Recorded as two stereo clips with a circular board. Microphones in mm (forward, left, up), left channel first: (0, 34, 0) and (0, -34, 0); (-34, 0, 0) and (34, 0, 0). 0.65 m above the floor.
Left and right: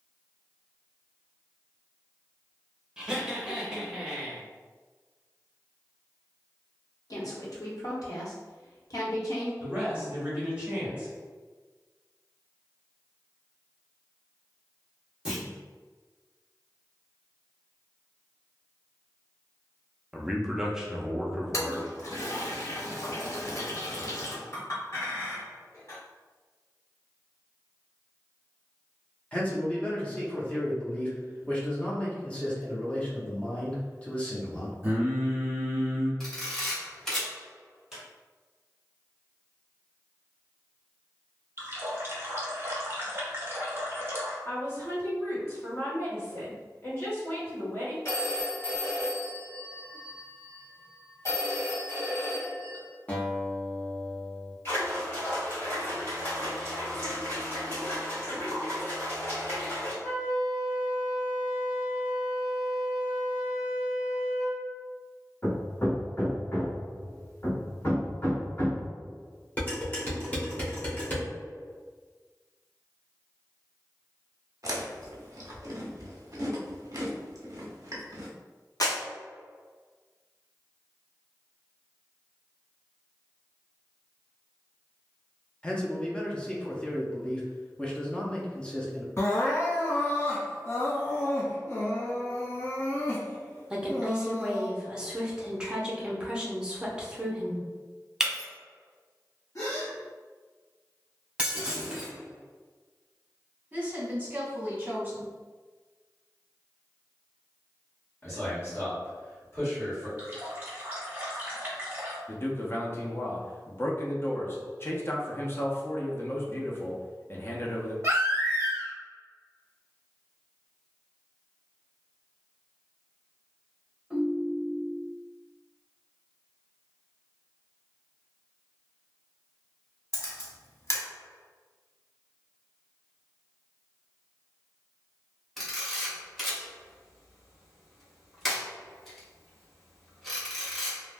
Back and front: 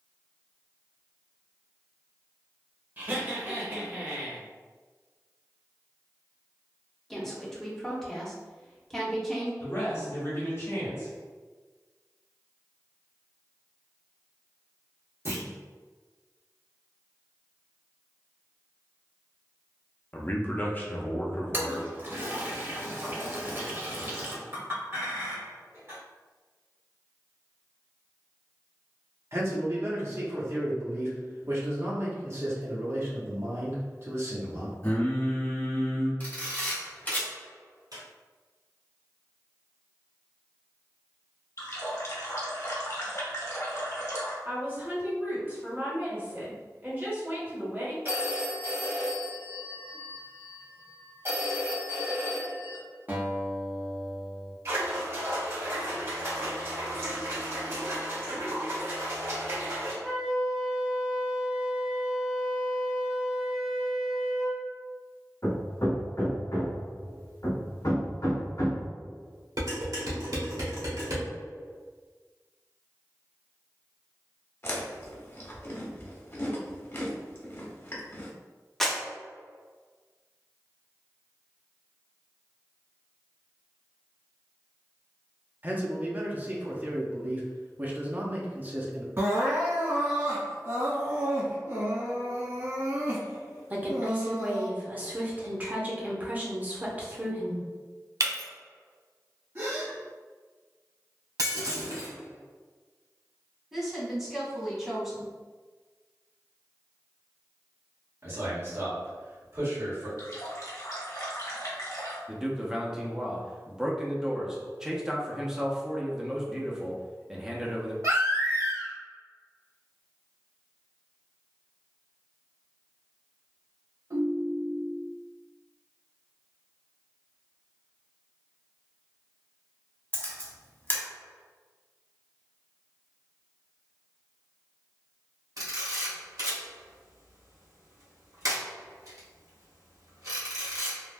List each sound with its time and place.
3.0 s laughter: 25° right, 0.9 m
7.1 s a woman speaking: 100° left, 0.9 m
9.6 s a man speaking: 150° right, 1.2 m
15.2 s a clunk: 20° right, 1.6 m
20.1 s a man speaking: 160° right, 0.5 m
21.5 s a toilet flushing: 55° left, 0.7 m
24.5 s a clink: 50° left, 1.3 m
29.3 s a man speaking: 25° left, 0.9 m
34.8 s singing: 130° right, 1.3 m
36.2 s a camera shutter: 165° left, 1.3 m
37.9 s a squeak: 5° right, 1.8 m
41.6 s a running tap: 140° right, 1.0 m
44.5 s a woman speaking: 50° left, 1.5 m
48.0 s a phone ringing: 45° left, 1.7 m
53.1 s a guitar: 35° left, 0.9 m
54.6 s a splash: 40° left, 1.7 m
60.0 s a flute: 70° left, 1.1 m
65.4 s hammering: 145° left, 0.9 m
69.6 s dishes clattering: 25° left, 1.1 m
74.6 s chewing: 125° right, 0.6 m
78.8 s a clap: 95° left, 1.0 m
85.6 s a man speaking: 25° left, 0.5 m
89.2 s crying: 45° left, 0.9 m
93.7 s a woman speaking: 30° right, 0.6 m
98.2 s breaking glass: 10° right, 0.8 m
99.5 s a gasp: 50° left, 1.0 m
101.4 s breaking glass: 15° right, 1.2 m
103.7 s a woman speaking: 75° right, 1.0 m
108.2 s a man speaking: 45° left, 1.9 m
110.2 s a running tap: 150° right, 0.9 m
112.3 s a man speaking: 75° left, 0.6 m
118.0 s a baby crying: 40° right, 0.7 m
124.1 s a ringtone: 5° right, 1.1 m
130.1 s a camera shutter: 125° left, 1.0 m
135.6 s a camera shutter: straight ahead, 1.2 m